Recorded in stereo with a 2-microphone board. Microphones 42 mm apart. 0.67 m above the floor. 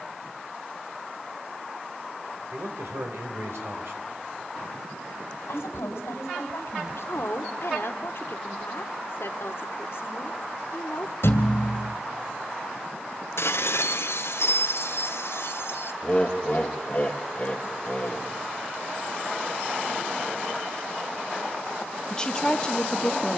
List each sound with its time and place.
2.5 s a man speaking: 75° right (ahead or behind), 4 m
5.5 s a woman speaking: 80° left, 4 m
7.1 s a woman speaking: 65° left (ahead or behind), 1.8 m
11.2 s a thud: 70° left (ahead or behind), 2.5 m
13.4 s dishes clattering: 80° left, 1.6 m
16.0 s laughter: 25° left (ahead or behind), 3 m
22.1 s a woman speaking: 20° left (ahead or behind), 0.9 m